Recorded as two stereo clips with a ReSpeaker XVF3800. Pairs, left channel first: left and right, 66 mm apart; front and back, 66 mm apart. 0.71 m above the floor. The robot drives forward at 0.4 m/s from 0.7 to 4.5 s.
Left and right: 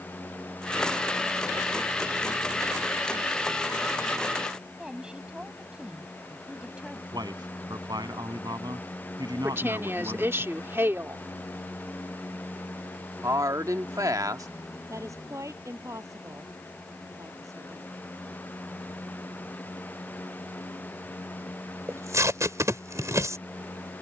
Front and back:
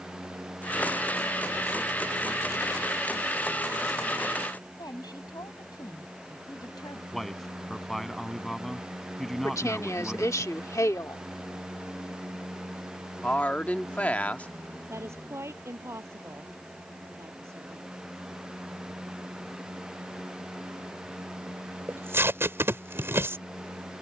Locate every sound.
4.8 s a woman speaking: 10° right
7.1 s a man speaking: 90° right
9.4 s a woman speaking: 35° right
13.2 s a woman speaking: 70° right
14.9 s a woman speaking: 130° right
21.9 s tape being pulled: 130° right